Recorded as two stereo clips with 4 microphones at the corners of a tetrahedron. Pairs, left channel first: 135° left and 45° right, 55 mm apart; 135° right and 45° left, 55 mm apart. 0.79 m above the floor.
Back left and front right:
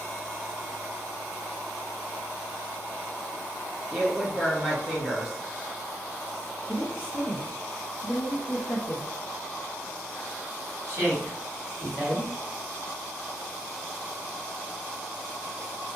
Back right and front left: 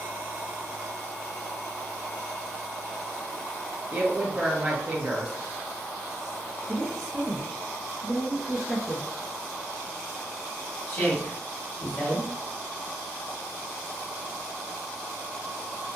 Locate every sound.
3.9 s a woman speaking: 30° left, 0.5 m
6.7 s a woman speaking: 150° left, 1.0 m
10.9 s a woman speaking: 75° right, 1.6 m